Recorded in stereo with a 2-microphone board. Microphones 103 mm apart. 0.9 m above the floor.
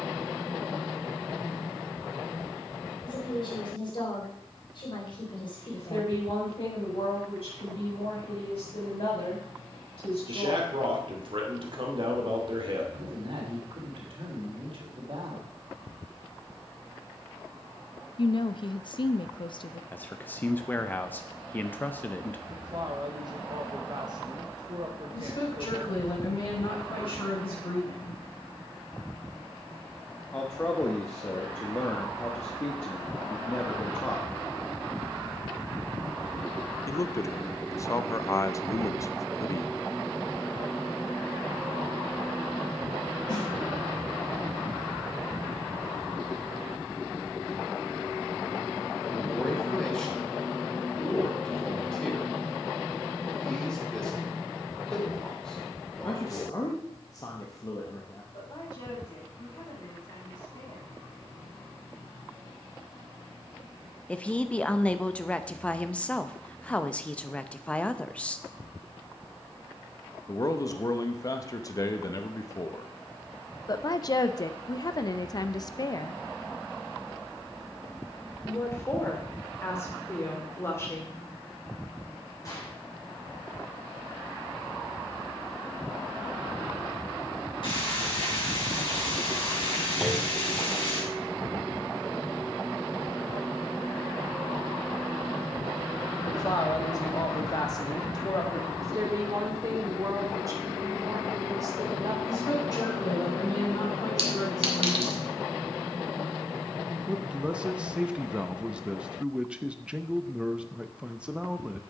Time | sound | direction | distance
3.0 | a woman speaking | 50° left (ahead or behind) | 4 m
5.7 | a woman speaking | 60° left (ahead or behind) | 5.5 m
10.3 | a man speaking | 55° right (ahead or behind) | 2.5 m
12.9 | a man speaking | 60° right (ahead or behind) | 3.5 m
18.2 | a woman speaking | 50° left (ahead or behind) | 0.6 m
19.9 | a man speaking | 20° left (ahead or behind) | 0.6 m
22.5 | a woman speaking | 40° right (ahead or behind) | 1.2 m
25.1 | a woman speaking | 60° left (ahead or behind) | 6 m
30.3 | a man speaking | 20° left (ahead or behind) | 1.2 m
36.9 | a man speaking | 30° left (ahead or behind) | 0.5 m
43.3 | a snare drum | 40° left (ahead or behind) | 7 m
49.1 | a man speaking | 10° left (ahead or behind) | 3.5 m
56.0 | a man speaking | 35° left (ahead or behind) | 1.4 m
58.3 | a woman speaking | 50° left (ahead or behind) | 6.5 m
64.1 | a woman speaking | 15° left (ahead or behind) | 0.7 m
70.3 | a man speaking | 35° left (ahead or behind) | 1.1 m
73.7 | a woman speaking | 40° left (ahead or behind) | 0.6 m
78.4 | a woman speaking | 25° left (ahead or behind) | 2.5 m
82.5 | a gunshot | 35° left (ahead or behind) | 4.5 m
87.6 | frying | 50° left (ahead or behind) | 5 m
90.0 | a clunk | 10° right (ahead or behind) | 1.1 m
96.2 | a woman speaking | 40° left (ahead or behind) | 1.9 m
98.8 | a woman speaking | 35° right (ahead or behind) | 2.5 m
102.2 | a woman speaking | 40° left (ahead or behind) | 5.5 m
104.2 | a clink | 65° right (ahead or behind) | 1.8 m
107.1 | a man speaking | 10° right (ahead or behind) | 0.7 m